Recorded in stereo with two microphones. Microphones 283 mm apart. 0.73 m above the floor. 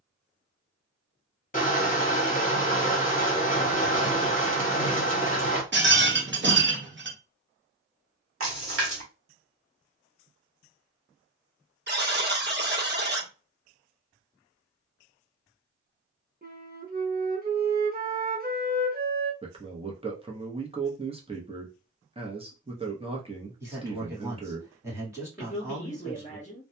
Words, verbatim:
Vecna looked up from a week-old newspaper as, without knocking, He sent Stephen word at once, entered. and had just Could done all nobody his easily business. imagine?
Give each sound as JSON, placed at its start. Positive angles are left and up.
{"t": 1.5, "sound": "crushing", "side_deg": 25, "distance_m": 1.2}
{"t": 5.7, "sound": "a rattle", "side_deg": -40, "distance_m": 0.6}
{"t": 8.4, "sound": "a splash", "side_deg": -50, "distance_m": 1.3}
{"t": 11.9, "sound": "a buzzer", "side_deg": -35, "distance_m": 0.8}
{"t": 16.4, "sound": "a flute", "side_deg": -30, "distance_m": 0.7}
{"t": 19.4, "sound": "a man speaking", "side_deg": -20, "distance_m": 0.8}
{"t": 23.6, "sound": "a man speaking", "side_deg": -10, "distance_m": 1.6}
{"t": 25.4, "sound": "a man speaking", "side_deg": 25, "distance_m": 1.2}